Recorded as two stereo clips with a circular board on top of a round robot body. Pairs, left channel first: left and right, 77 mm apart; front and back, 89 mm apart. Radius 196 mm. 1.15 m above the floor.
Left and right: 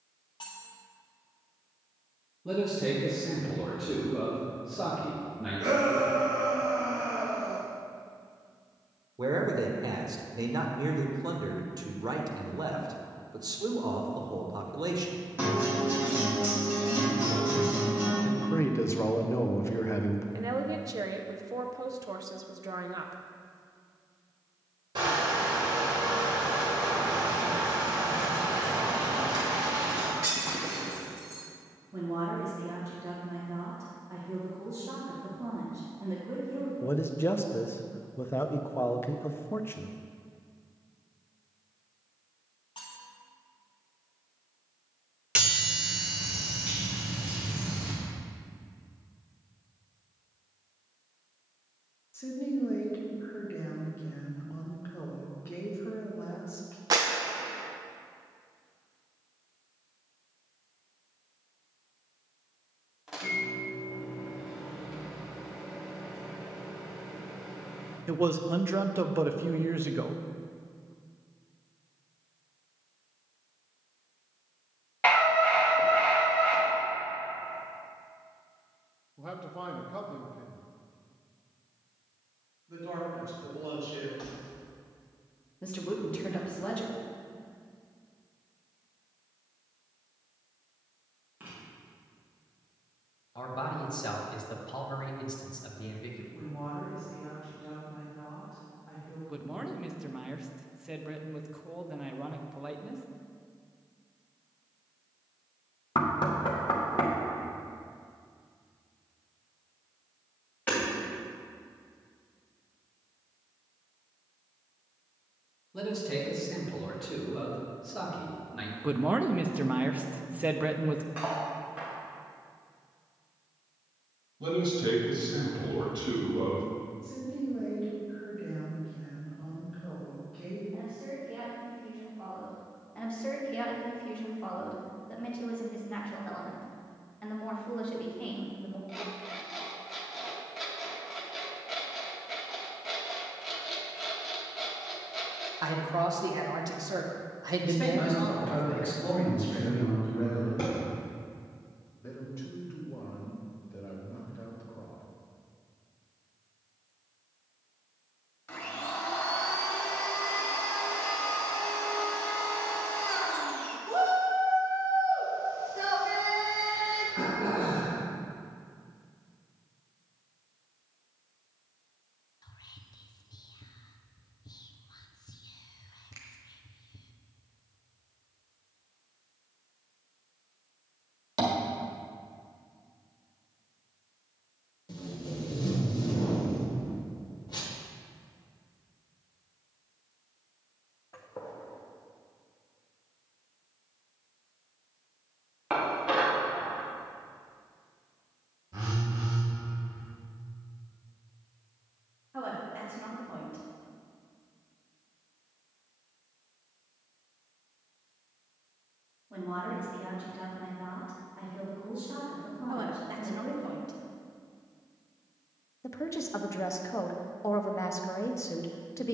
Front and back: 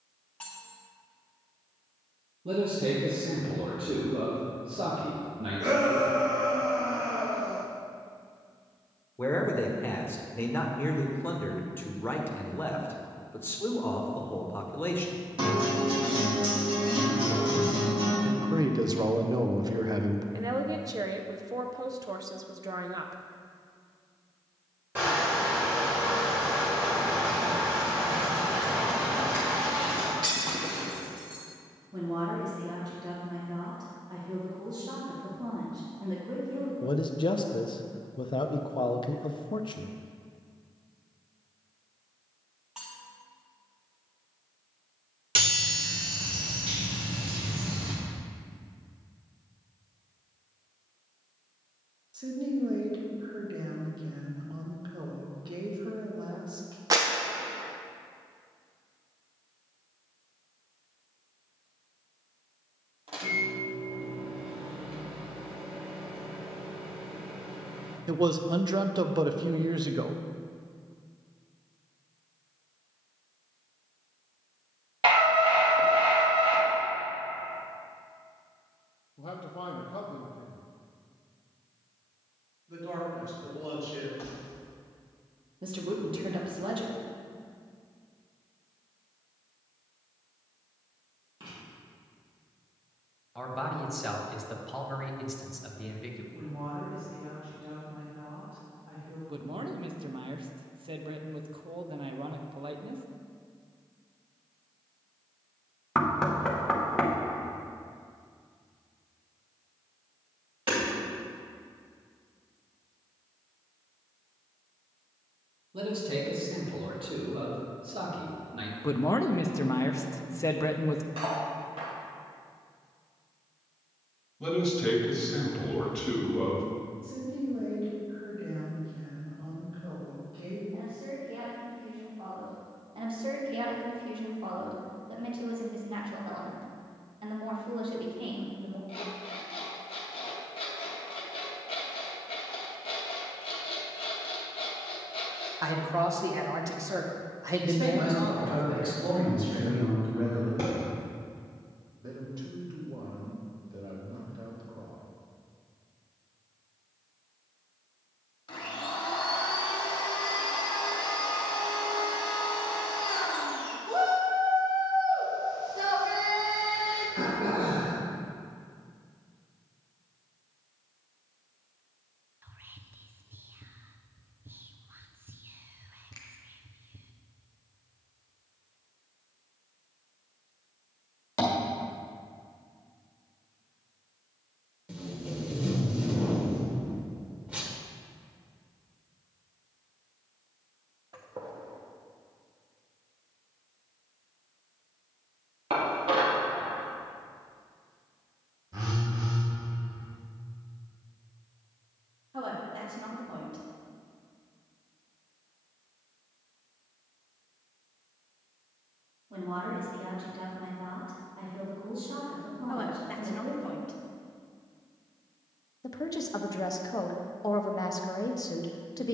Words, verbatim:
Let us take a sample or two of Saki nineteen eleven. Wherever they passed, they not merely plundered to right and left, but slew off the whole population. And pray does Rolla know if you're having An elegant chariot with four post horses was drawing up. When water is the object of my thought, I feel the cool shock of the plunge and the quick yield of what is justice without equality of fortune? Sydney laid her down again on the pillow, gave her a last It was undreamt of but a few years ago. We'll have to find a cupping pin. The darkness, the bloodshed. Mister Wooten turned up his ledger. Our body itself is the pulmonary instance of the ambiguous. When water is the object of my thought, I feel the Good morning, Mister Myers, said Britton with cold and ironic politeness. Let us take a sample or two of Saki nineteen eleven. Good morning, Mister Myers, said Britton with Let us take a sample or two of Sydney laid her down again on the pillow, gave An absurd chaotic confusion followed. An absurd chaotic confusion followed, that meant he was in his natural element. And the more foolish it became, the more I had crossed the Antarctic Circle. I had been there. My thought of exploring Australia on a regular. Bet him two to one that I've knocked out the croc. However, that's not the point. When water is the object of my thought, I feel the cool shock of the plunge. However, that's not quick... the point. The purchase of a dress coat or of a masquerade suit to be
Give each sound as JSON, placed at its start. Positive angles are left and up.
{"t": 0.4, "sound": "cutlery clinking", "azimuth_deg": 80, "distance_m": 0.7}
{"t": 2.5, "sound": "a man speaking", "azimuth_deg": 180, "distance_m": 1.2}
{"t": 5.6, "sound": "a shout", "azimuth_deg": -130, "distance_m": 1.6}
{"t": 9.2, "sound": "a man speaking", "azimuth_deg": -65, "distance_m": 1.2}
{"t": 15.4, "sound": "a guitar", "azimuth_deg": -155, "distance_m": 3.0}
{"t": 18.2, "sound": "a man speaking", "azimuth_deg": 140, "distance_m": 0.7}
{"t": 20.4, "sound": "a woman speaking", "azimuth_deg": -130, "distance_m": 0.5}
{"t": 24.9, "sound": "crushing", "azimuth_deg": -110, "distance_m": 2.0}
{"t": 30.2, "sound": "breaking glass", "azimuth_deg": -145, "distance_m": 0.6}
{"t": 31.9, "sound": "a woman speaking", "azimuth_deg": -140, "distance_m": 1.5}
{"t": 36.8, "sound": "a man speaking", "azimuth_deg": 30, "distance_m": 0.6}
{"t": 42.8, "sound": "cutlery clinking", "azimuth_deg": 95, "distance_m": 0.7}
{"t": 45.4, "sound": "a chime", "azimuth_deg": -165, "distance_m": 2.0}
{"t": 52.1, "sound": "a woman speaking", "azimuth_deg": 145, "distance_m": 1.5}
{"t": 56.9, "sound": "a clap", "azimuth_deg": -130, "distance_m": 0.6}
{"t": 63.1, "sound": "a microwave", "azimuth_deg": -175, "distance_m": 1.1}
{"t": 68.1, "sound": "a man speaking", "azimuth_deg": -145, "distance_m": 0.6}
{"t": 75.0, "sound": "a scream", "azimuth_deg": 160, "distance_m": 2.0}
{"t": 79.2, "sound": "a man speaking", "azimuth_deg": -5, "distance_m": 0.6}
{"t": 82.7, "sound": "a man speaking", "azimuth_deg": -135, "distance_m": 3.5}
{"t": 84.2, "sound": "keys jangling", "azimuth_deg": 60, "distance_m": 0.9}
{"t": 85.6, "sound": "a woman speaking", "azimuth_deg": 165, "distance_m": 1.5}
{"t": 91.4, "sound": "writing", "azimuth_deg": -155, "distance_m": 3.5}
{"t": 93.3, "sound": "a man speaking", "azimuth_deg": 90, "distance_m": 1.5}
{"t": 96.3, "sound": "a woman speaking", "azimuth_deg": 180, "distance_m": 2.5}
{"t": 99.3, "sound": "a man speaking", "azimuth_deg": -175, "distance_m": 0.8}
{"t": 106.0, "sound": "knocking", "azimuth_deg": 85, "distance_m": 0.8}
{"t": 110.7, "sound": "hammering", "azimuth_deg": 160, "distance_m": 2.5}
{"t": 115.7, "sound": "a man speaking", "azimuth_deg": 180, "distance_m": 1.8}
{"t": 118.8, "sound": "a man speaking", "azimuth_deg": -30, "distance_m": 0.7}
{"t": 121.2, "sound": "cutlery clinking", "azimuth_deg": -165, "distance_m": 0.7}
{"t": 124.4, "sound": "a man speaking", "azimuth_deg": -85, "distance_m": 2.0}
{"t": 127.0, "sound": "a woman speaking", "azimuth_deg": 175, "distance_m": 3.0}
{"t": 130.7, "sound": "a woman speaking", "azimuth_deg": -155, "distance_m": 1.5}
{"t": 132.9, "sound": "a woman speaking", "azimuth_deg": 165, "distance_m": 1.4}
{"t": 138.9, "sound": "an alarm clock", "azimuth_deg": 0, "distance_m": 0.7}
{"t": 145.6, "sound": "a man speaking", "azimuth_deg": -125, "distance_m": 1.0}
{"t": 147.6, "sound": "a man speaking", "azimuth_deg": 160, "distance_m": 3.0}
{"t": 149.2, "sound": "a man speaking", "azimuth_deg": 125, "distance_m": 1.5}
{"t": 150.6, "sound": "a thud", "azimuth_deg": 130, "distance_m": 1.6}
{"t": 152.0, "sound": "a man speaking", "azimuth_deg": 145, "distance_m": 2.0}
{"t": 158.5, "sound": "a blender", "azimuth_deg": 30, "distance_m": 1.3}
{"t": 163.9, "sound": "a shout", "azimuth_deg": -145, "distance_m": 2.5}
{"t": 167.2, "sound": "throat clearing", "azimuth_deg": -160, "distance_m": 3.0}
{"t": 172.4, "sound": "whispering", "azimuth_deg": 115, "distance_m": 0.5}
{"t": 176.1, "sound": "a finger snap", "azimuth_deg": -45, "distance_m": 1.1}
{"t": 181.4, "sound": "tapping", "azimuth_deg": -60, "distance_m": 1.2}
{"t": 184.9, "sound": "tape being pulled", "azimuth_deg": 105, "distance_m": 1.4}
{"t": 191.1, "sound": "a gunshot", "azimuth_deg": 140, "distance_m": 0.8}
{"t": 195.7, "sound": "dishes clattering", "azimuth_deg": -170, "distance_m": 1.5}
{"t": 198.7, "sound": "a phone buzzing", "azimuth_deg": -130, "distance_m": 1.3}
{"t": 202.3, "sound": "a woman speaking", "azimuth_deg": -155, "distance_m": 2.0}
{"t": 209.3, "sound": "a woman speaking", "azimuth_deg": -165, "distance_m": 2.5}
{"t": 212.7, "sound": "a woman speaking", "azimuth_deg": -75, "distance_m": 1.3}
{"t": 215.8, "sound": "a woman speaking", "azimuth_deg": 40, "distance_m": 0.8}